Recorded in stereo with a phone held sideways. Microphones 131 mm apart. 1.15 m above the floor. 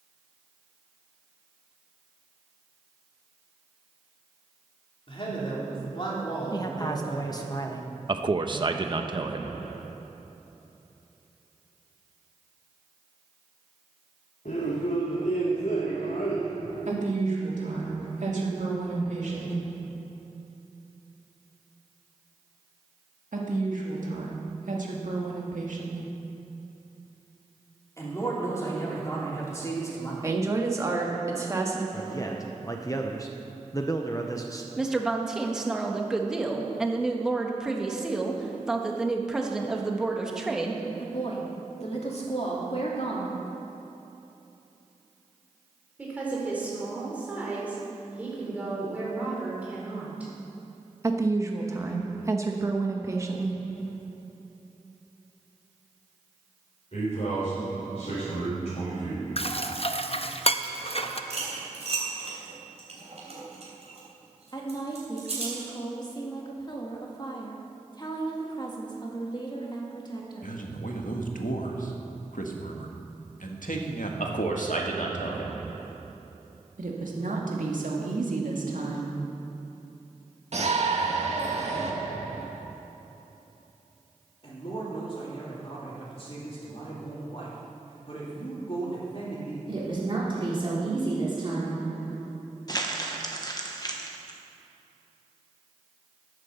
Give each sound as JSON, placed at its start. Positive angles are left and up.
{"t": 5.1, "sound": "a man speaking", "side_deg": 40, "distance_m": 3.0}
{"t": 6.5, "sound": "a man speaking", "side_deg": 30, "distance_m": 1.1}
{"t": 8.1, "sound": "a man speaking", "side_deg": -35, "distance_m": 0.8}
{"t": 14.4, "sound": "a man speaking", "side_deg": 65, "distance_m": 1.4}
{"t": 16.9, "sound": "a woman speaking", "side_deg": -70, "distance_m": 3.0}
{"t": 23.3, "sound": "a woman speaking", "side_deg": -80, "distance_m": 1.6}
{"t": 28.0, "sound": "a man speaking", "side_deg": 20, "distance_m": 3.0}
{"t": 30.2, "sound": "a woman speaking", "side_deg": -20, "distance_m": 1.7}
{"t": 31.9, "sound": "a man speaking", "side_deg": 25, "distance_m": 0.7}
{"t": 34.8, "sound": "a woman speaking", "side_deg": -5, "distance_m": 1.3}
{"t": 41.0, "sound": "a woman speaking", "side_deg": 50, "distance_m": 2.5}
{"t": 46.0, "sound": "a woman speaking", "side_deg": -10, "distance_m": 3.5}
{"t": 51.0, "sound": "a woman speaking", "side_deg": -20, "distance_m": 1.0}
{"t": 56.9, "sound": "a man speaking", "side_deg": 55, "distance_m": 5.0}
{"t": 59.4, "sound": "dishes clattering", "side_deg": 50, "distance_m": 0.5}
{"t": 61.3, "sound": "cutlery clinking", "side_deg": -55, "distance_m": 3.5}
{"t": 64.5, "sound": "a woman speaking", "side_deg": 35, "distance_m": 1.9}
{"t": 70.4, "sound": "a man speaking", "side_deg": 85, "distance_m": 1.4}
{"t": 74.2, "sound": "a man speaking", "side_deg": 75, "distance_m": 1.7}
{"t": 76.8, "sound": "a woman speaking", "side_deg": -80, "distance_m": 2.0}
{"t": 80.5, "sound": "a shout", "side_deg": -60, "distance_m": 2.0}
{"t": 84.4, "sound": "a man speaking", "side_deg": 45, "distance_m": 2.5}
{"t": 89.7, "sound": "a woman speaking", "side_deg": -35, "distance_m": 4.0}
{"t": 92.7, "sound": "crumpling", "side_deg": 30, "distance_m": 1.2}